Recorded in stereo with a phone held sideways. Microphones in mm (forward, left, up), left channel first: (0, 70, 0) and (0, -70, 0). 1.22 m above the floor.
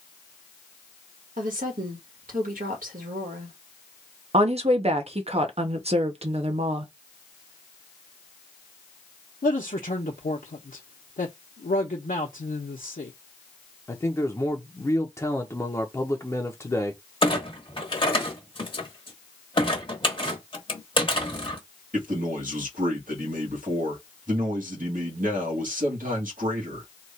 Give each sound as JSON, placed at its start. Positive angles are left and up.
{"t": 1.4, "sound": "a woman speaking", "side_deg": -85, "distance_m": 1.6}
{"t": 4.3, "sound": "a woman speaking", "side_deg": -50, "distance_m": 0.8}
{"t": 9.4, "sound": "a man speaking", "side_deg": 80, "distance_m": 0.8}
{"t": 13.9, "sound": "a man speaking", "side_deg": 20, "distance_m": 0.7}
{"t": 17.2, "sound": "a clunk", "side_deg": 35, "distance_m": 1.1}
{"t": 21.9, "sound": "a man speaking", "side_deg": -75, "distance_m": 1.6}